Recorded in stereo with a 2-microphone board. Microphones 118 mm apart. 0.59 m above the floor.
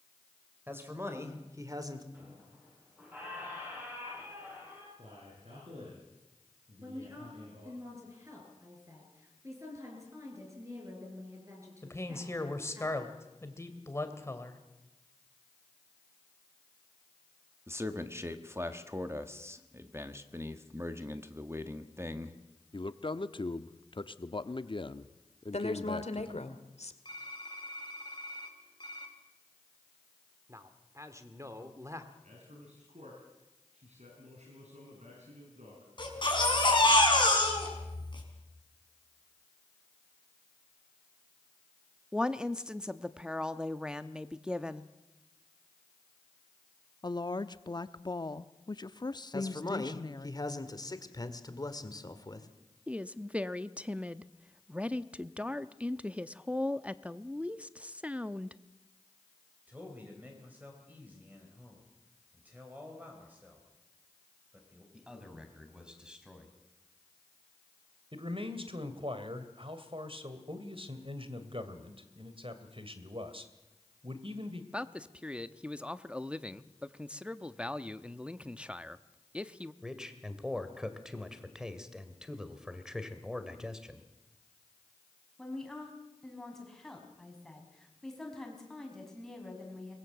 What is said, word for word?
As for money, he hasn't... Why, Chocolate. When we are in want of help, I said, we sometimes find it nearer than we had ventured to... The pains here were scarlet, a deep blood color. The serpent shape flashed toward us. It vanished beneath, merging into the waiting thing. He looked down the tube, touched the button again, and then there's Montenegro. Now, as you know, La... As for Missus Quark, she sat motionless on the backseat of the dog. One instance of the peril they ran may be given. A large black ball, which at first seems stationary. As for money, he hasn't a sixpence to bless himself with. He is very timid, ready to dart into his hole at the least sound. Told me to make myself easy and at home, and tell all about myself. But the, the other record was destroyed. It remains to inquire how far so odious an engine of government, in its application to us, would even be... About this period, he was offered a living of considerable value in Lincolnshire, if he... Rich and poor cook too much for taste and too little for nutrition or digestion. When we are in want of help, I said, we sometimes find it nearer than we had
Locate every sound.
0.7 s a man speaking: 15° right (ahead or behind), 3.5 m; by 2.0 s 35° right (ahead or behind), 2 m
2.1 s a squeak: 20° right (ahead or behind), 8 m
5.0 s a man speaking: 65° right (ahead or behind), 7 m
6.8 s a woman speaking: 25° right (ahead or behind), 8 m
11.8 s a man speaking: 20° left (ahead or behind), 2.5 m
17.7 s a man speaking: 20° right (ahead or behind), 1.3 m
22.7 s a man speaking: 45° left (ahead or behind), 0.8 m
25.5 s a woman speaking: 65° left (ahead or behind), 1.9 m
27.1 s typing on a keyboard: 40° left (ahead or behind), 2.5 m
30.5 s a man speaking: 25° right (ahead or behind), 2 m
32.2 s a man speaking: 75° right (ahead or behind), 4.5 m
36.0 s a baby crying: 45° left (ahead or behind), 4.5 m
42.1 s a woman speaking: 5° right (ahead or behind), 0.7 m
47.0 s a woman speaking: 35° left (ahead or behind), 0.7 m
49.3 s a man speaking: 35° left (ahead or behind), 1.8 m
52.9 s a woman speaking: 10° right (ahead or behind), 0.6 m
59.7 s a man speaking: 15° right (ahead or behind), 3.5 m
64.9 s a man speaking: 10° right (ahead or behind), 4 m
68.1 s a man speaking: 50° right (ahead or behind), 2 m
74.7 s a man speaking: 10° right (ahead or behind), 0.7 m
79.8 s a man speaking: 5° right (ahead or behind), 2 m
85.4 s a woman speaking: 5° left (ahead or behind), 5 m